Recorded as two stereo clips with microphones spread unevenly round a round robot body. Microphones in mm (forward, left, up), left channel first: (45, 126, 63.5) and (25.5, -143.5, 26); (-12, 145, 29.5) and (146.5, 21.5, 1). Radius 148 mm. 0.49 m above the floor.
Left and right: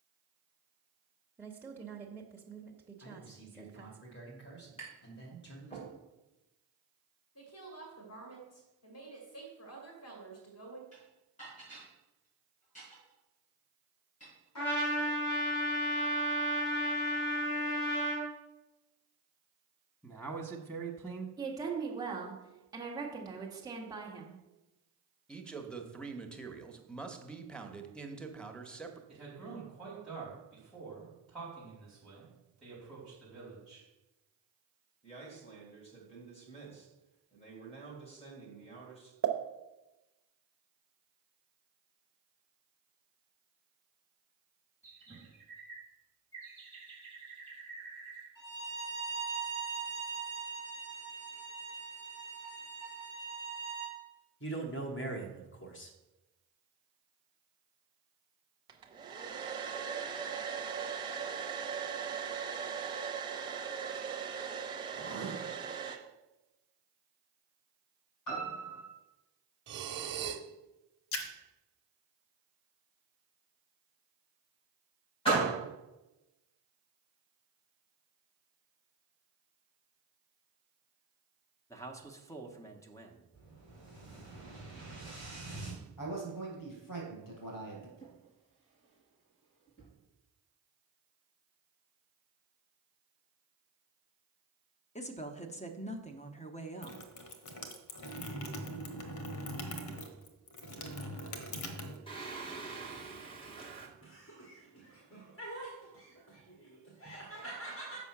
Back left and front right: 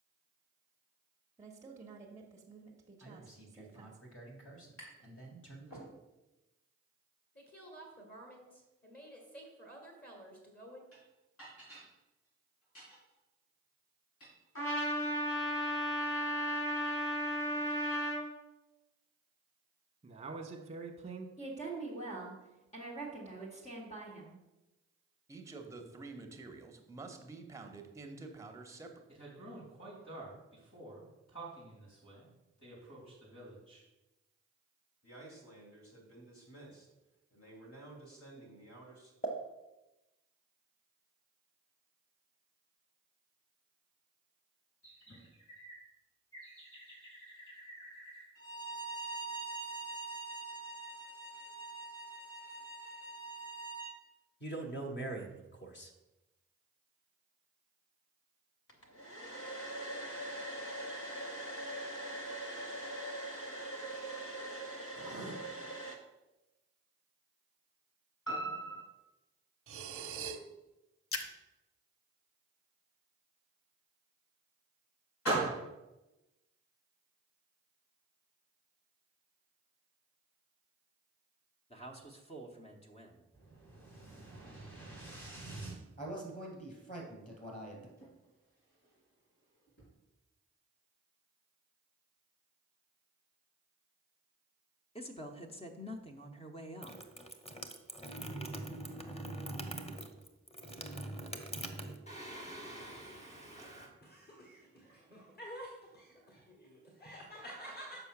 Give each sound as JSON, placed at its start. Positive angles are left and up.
{"t": 1.4, "sound": "a woman speaking", "azimuth_deg": -45, "distance_m": 1.0}
{"t": 3.0, "sound": "a man speaking", "azimuth_deg": 140, "distance_m": 2.0}
{"t": 4.8, "sound": "tapping", "azimuth_deg": 160, "distance_m": 2.5}
{"t": 7.3, "sound": "a woman speaking", "azimuth_deg": 105, "distance_m": 1.8}
{"t": 10.9, "sound": "dishes clattering", "azimuth_deg": 155, "distance_m": 4.5}
{"t": 14.6, "sound": "a trumpet", "azimuth_deg": 125, "distance_m": 3.5}
{"t": 20.0, "sound": "a man speaking", "azimuth_deg": -15, "distance_m": 1.1}
{"t": 21.4, "sound": "a woman speaking", "azimuth_deg": -160, "distance_m": 1.5}
{"t": 25.3, "sound": "a man speaking", "azimuth_deg": -15, "distance_m": 0.9}
{"t": 29.1, "sound": "a man speaking", "azimuth_deg": 180, "distance_m": 4.0}
{"t": 35.0, "sound": "a man speaking", "azimuth_deg": 160, "distance_m": 2.5}
{"t": 39.2, "sound": "a pop", "azimuth_deg": -145, "distance_m": 0.7}
{"t": 44.8, "sound": "a bird", "azimuth_deg": 170, "distance_m": 4.0}
{"t": 48.4, "sound": "a violin", "azimuth_deg": 165, "distance_m": 3.5}
{"t": 54.4, "sound": "a man speaking", "azimuth_deg": 130, "distance_m": 1.2}
{"t": 58.7, "sound": "a hair dryer", "azimuth_deg": -170, "distance_m": 0.5}
{"t": 65.0, "sound": "writing", "azimuth_deg": 160, "distance_m": 2.5}
{"t": 68.3, "sound": "a piano", "azimuth_deg": 125, "distance_m": 5.0}
{"t": 69.7, "sound": "breathing", "azimuth_deg": -45, "distance_m": 0.9}
{"t": 71.1, "sound": "a splash", "azimuth_deg": 130, "distance_m": 0.8}
{"t": 75.2, "sound": "a door slam", "azimuth_deg": 160, "distance_m": 4.0}
{"t": 81.7, "sound": "a man speaking", "azimuth_deg": 170, "distance_m": 0.8}
{"t": 83.3, "sound": "an explosion", "azimuth_deg": 125, "distance_m": 3.0}
{"t": 86.0, "sound": "a man speaking", "azimuth_deg": 95, "distance_m": 3.0}
{"t": 88.0, "sound": "a drawer", "azimuth_deg": 160, "distance_m": 4.5}
{"t": 95.0, "sound": "a woman speaking", "azimuth_deg": 125, "distance_m": 0.7}
{"t": 96.8, "sound": "dripping", "azimuth_deg": 80, "distance_m": 1.0}
{"t": 102.1, "sound": "singing", "azimuth_deg": 145, "distance_m": 1.4}
{"t": 104.0, "sound": "laughter", "azimuth_deg": 115, "distance_m": 1.6}